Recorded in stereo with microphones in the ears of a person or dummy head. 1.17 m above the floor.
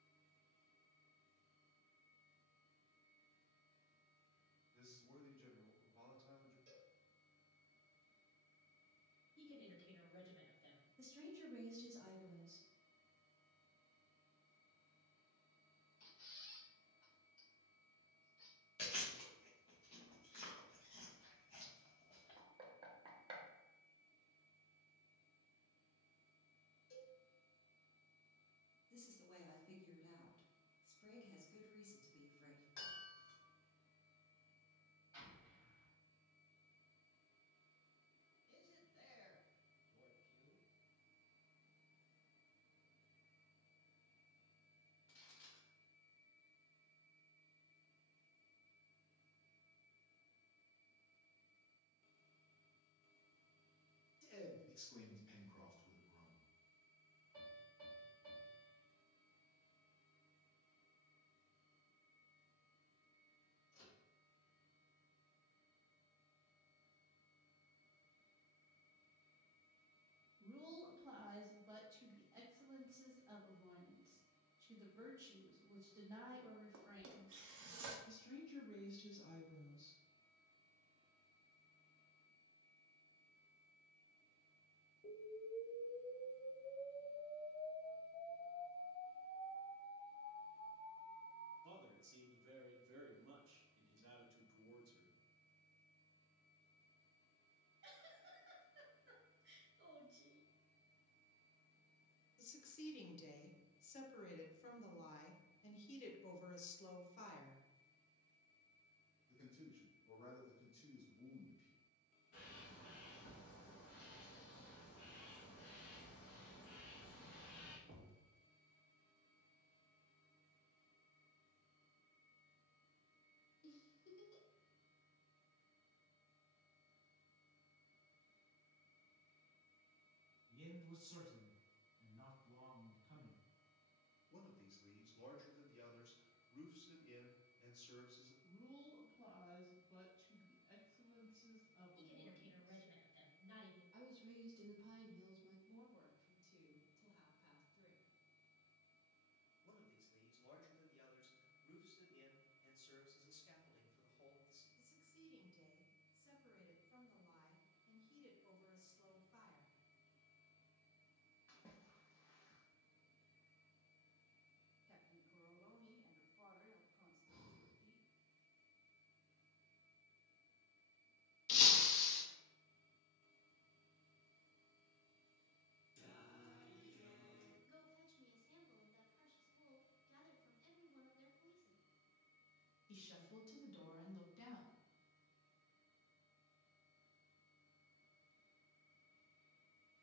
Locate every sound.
4.7 s a man speaking: 15° right (ahead or behind), 1.3 m
6.7 s a cowbell: 35° right (ahead or behind), 0.6 m
9.4 s a woman speaking: 70° left (ahead or behind), 1.5 m
11.0 s a woman speaking: 10° right (ahead or behind), 0.7 m
16.0 s a squeak: 50° left (ahead or behind), 0.5 m
18.8 s chewing: 30° left (ahead or behind), 0.8 m
22.4 s knocking: 25° right (ahead or behind), 0.5 m
26.9 s a cowbell: 70° left (ahead or behind), 1.7 m
28.9 s a woman speaking: 35° left (ahead or behind), 0.7 m
32.8 s a chime: 60° left (ahead or behind), 2.0 m
35.1 s an explosion: 25° right (ahead or behind), 1.4 m
38.5 s a man speaking: 70° left (ahead or behind), 1.9 m
45.1 s a pop: 60° left (ahead or behind), 1.7 m
54.2 s a man speaking: 60° left (ahead or behind), 1.2 m
57.3 s a piano: 15° right (ahead or behind), 1.3 m
63.7 s a microwave: 75° left (ahead or behind), 1.2 m
70.4 s a woman speaking: 15° right (ahead or behind), 0.8 m
76.7 s a drawer: 70° right (ahead or behind), 0.5 m
78.0 s a woman speaking: 60° left (ahead or behind), 1.6 m
85.0 s an explosion: 50° left (ahead or behind), 1.0 m
91.6 s a man speaking: 75° right (ahead or behind), 0.8 m
97.8 s a giggle: 55° right (ahead or behind), 0.7 m
102.4 s a woman speaking: 45° left (ahead or behind), 0.7 m
109.3 s a man speaking: 30° left (ahead or behind), 1.2 m
112.3 s a bird: 60° left (ahead or behind), 0.9 m
117.9 s knocking: 65° right (ahead or behind), 0.8 m
123.6 s a giggle: 65° left (ahead or behind), 0.8 m
130.5 s a man speaking: 25° right (ahead or behind), 1.6 m
134.3 s a man speaking: 65° left (ahead or behind), 1.5 m
138.4 s a woman speaking: 10° left (ahead or behind), 1.2 m
141.9 s a woman speaking: 65° left (ahead or behind), 1.8 m
143.9 s a woman speaking: 25° right (ahead or behind), 0.6 m
145.7 s a woman speaking: 65° left (ahead or behind), 1.5 m
149.6 s a man speaking: 75° left (ahead or behind), 1.3 m
154.8 s a woman speaking: 80° left, 1.4 m
161.5 s a splash: 10° left (ahead or behind), 0.7 m
164.9 s a woman speaking: 5° left (ahead or behind), 0.8 m
167.1 s breathing: 55° left (ahead or behind), 1.8 m
171.5 s breaking glass: 45° left (ahead or behind), 0.5 m
176.0 s singing: 40° left (ahead or behind), 0.7 m
177.7 s a woman speaking: 70° left (ahead or behind), 0.8 m
182.9 s a woman speaking: 85° left, 0.9 m